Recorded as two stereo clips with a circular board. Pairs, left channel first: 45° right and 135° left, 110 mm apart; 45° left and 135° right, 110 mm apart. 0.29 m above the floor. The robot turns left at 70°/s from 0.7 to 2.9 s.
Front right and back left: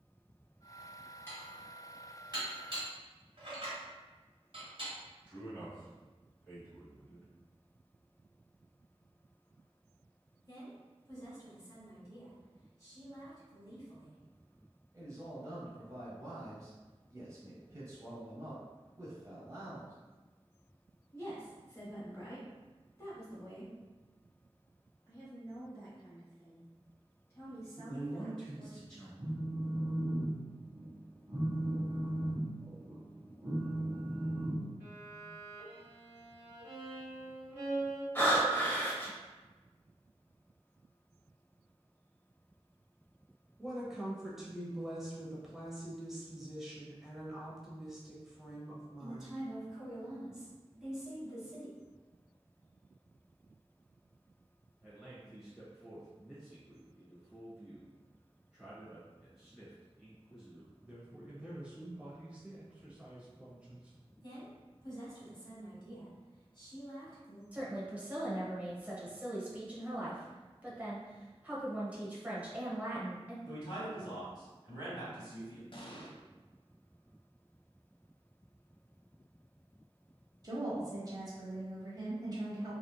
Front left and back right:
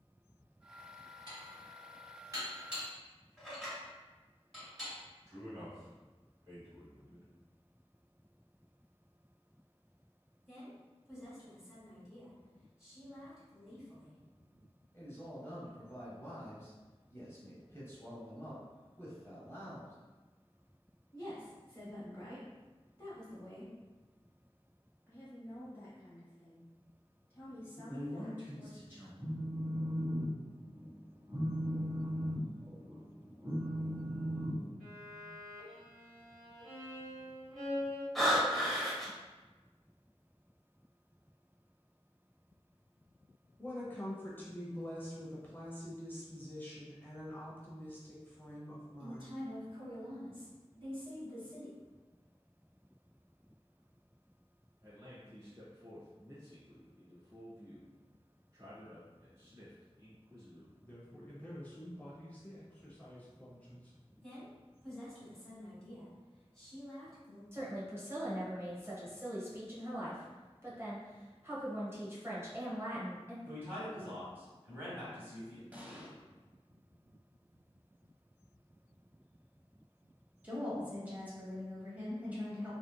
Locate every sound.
1.3 s dishes clattering: 110° right, 1.5 m; by 5.0 s 135° left, 1.5 m
5.3 s a man speaking: 105° right, 1.5 m
10.4 s a woman speaking: 50° right, 1.5 m
14.9 s a man speaking: 95° left, 1.2 m
21.1 s a woman speaking: straight ahead, 1.1 m
25.1 s a woman speaking: 10° right, 1.5 m
27.8 s a man speaking: 115° right, 1.2 m
29.2 s a phone buzzing: 175° left, 1.1 m
34.8 s a violin: 120° left, 1.4 m
38.1 s breathing: 40° right, 0.8 m
43.6 s a woman speaking: 55° left, 0.9 m
49.0 s a woman speaking: 140° right, 1.7 m
54.8 s a man speaking: 145° right, 1.0 m
60.8 s a man speaking: 80° left, 0.9 m
64.2 s a woman speaking: 40° right, 1.7 m
67.5 s a woman speaking: 170° right, 0.9 m
73.5 s a man speaking: 70° right, 1.8 m
75.7 s an explosion: 60° right, 0.5 m
80.4 s a woman speaking: 155° left, 1.2 m